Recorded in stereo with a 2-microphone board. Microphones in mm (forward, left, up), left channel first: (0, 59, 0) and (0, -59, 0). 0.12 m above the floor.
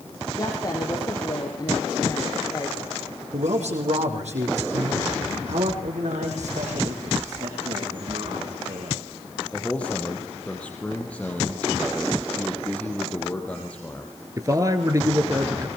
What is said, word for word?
The Wilson robbers, he our organized special the whole summer, from spring sowing to summer, he was busy with the work on his farm. If I were to give up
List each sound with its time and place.
0.4 s a woman speaking: 30° left (ahead or behind), 4 m
3.3 s a man speaking: 70° right (ahead or behind), 4.5 m
5.8 s a man speaking: 75° right (ahead or behind), 5.5 m
9.5 s a man speaking: 10° left (ahead or behind), 3.5 m
14.4 s a man speaking: 30° right (ahead or behind), 2 m